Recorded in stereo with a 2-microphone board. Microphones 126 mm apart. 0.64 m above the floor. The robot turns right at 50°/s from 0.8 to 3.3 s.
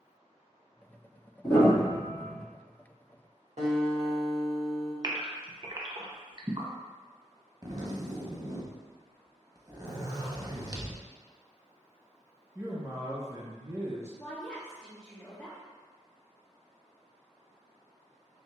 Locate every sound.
1.4 s a piano: 85° left, 1.1 m; by 2.4 s 130° left, 1.1 m
3.6 s a guitar: 65° right (ahead or behind), 1.4 m
5.0 s a gasp: 40° right (ahead or behind), 0.6 m
7.6 s a zipper: 35° right (ahead or behind), 0.6 m
12.6 s a man speaking: 20° right (ahead or behind), 0.5 m
14.2 s a woman speaking: 5° left (ahead or behind), 0.9 m